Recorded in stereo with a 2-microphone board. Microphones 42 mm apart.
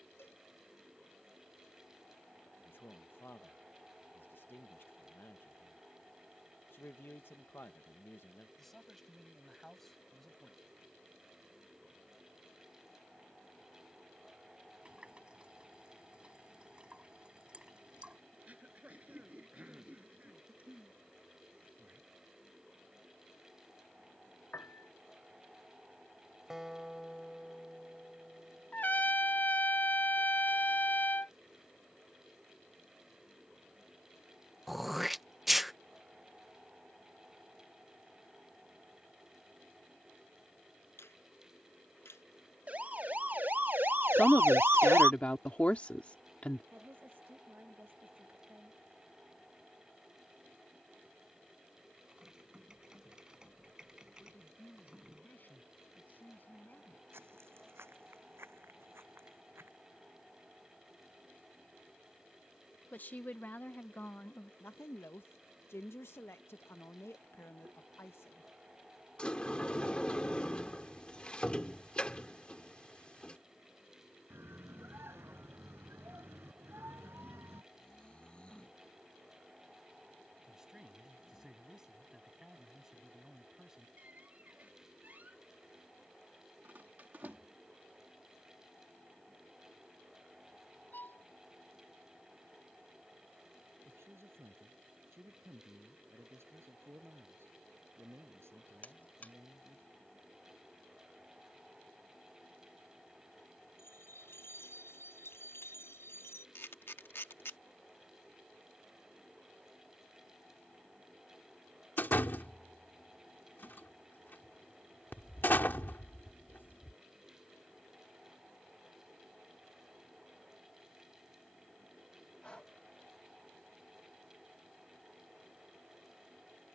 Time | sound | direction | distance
0.2 | a cowbell | 80° left | ?
2.5 | a man speaking | 60° left (ahead or behind) | ?
8.6 | a man speaking | 5° left (ahead or behind) | ?
14.8 | a running tap | 25° right (ahead or behind) | ?
18.3 | throat clearing | 35° right (ahead or behind) | ?
24.5 | a piano | 55° left (ahead or behind) | ?
26.5 | a guitar | 10° right (ahead or behind) | ?
28.7 | a trumpet | 45° left (ahead or behind) | ?
34.7 | throat clearing | 5° right (ahead or behind) | ?
41.0 | a finger snap | 80° left | ?
42.7 | a siren | 35° right (ahead or behind) | ?
44.1 | a woman speaking | 35° left (ahead or behind) | ?
46.7 | a woman speaking | 55° right (ahead or behind) | ?
52.1 | typing on a keyboard | 20° right (ahead or behind) | ?
54.2 | a man speaking | 50° left (ahead or behind) | ?
57.1 | footsteps | 70° right (ahead or behind) | ?
62.9 | a woman speaking | 45° left (ahead or behind) | ?
64.6 | a woman speaking | 80° left | ?
67.7 | tapping | 55° right (ahead or behind) | ?
69.2 | a sliding door | 25° left (ahead or behind) | ?
74.3 | a scream | 75° right (ahead or behind) | ?
77.7 | snoring | 25° left (ahead or behind) | ?
80.5 | a man speaking | 15° right (ahead or behind) | ?
84.0 | a squeak | 45° right (ahead or behind) | ?
90.9 | a violin | 50° left (ahead or behind) | ?
93.8 | a man speaking | 85° right | ?
98.8 | a buzzer | 40° left (ahead or behind) | ?
103.8 | a bell | 80° left | ?
106.5 | a camera shutter | 65° left (ahead or behind) | ?
112.0 | a door slam | 50° left (ahead or behind) | ?
122.4 | breathing | 25° left (ahead or behind) | ?